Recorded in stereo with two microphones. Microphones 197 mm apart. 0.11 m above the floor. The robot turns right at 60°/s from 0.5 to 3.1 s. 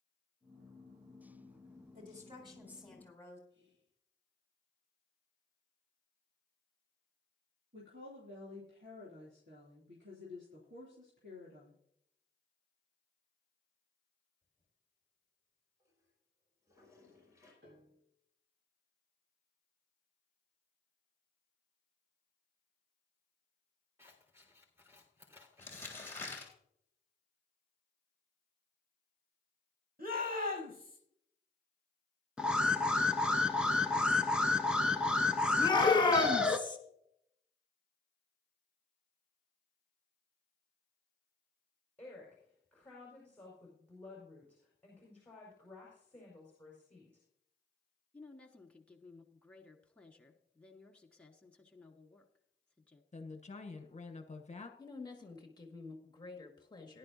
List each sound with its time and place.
1.9 s a woman speaking: 55° right, 4 m; by 3.4 s 15° left, 4 m
3.5 s whispering: 75° right (ahead or behind), 8 m
7.7 s a woman speaking: 70° right (ahead or behind), 3.5 m
14.4 s a toilet flushing: 15° right (ahead or behind), 5 m
17.6 s a piano: 65° right (ahead or behind), 5 m
24.0 s scissors: 10° right (ahead or behind), 3 m
25.6 s crumpling: 10° left (ahead or behind), 3.5 m
30.0 s a shout: 50° right (ahead or behind), 6.5 m
32.4 s an alarm: 5° right (ahead or behind), 0.9 m
35.6 s a shout: 25° left (ahead or behind), 1.6 m
42.0 s a woman speaking: 10° left (ahead or behind), 4.5 m
48.1 s a woman speaking: 5° left (ahead or behind), 1.2 m
53.1 s a woman speaking: 35° left (ahead or behind), 1.3 m
54.8 s a woman speaking: 20° left (ahead or behind), 1.9 m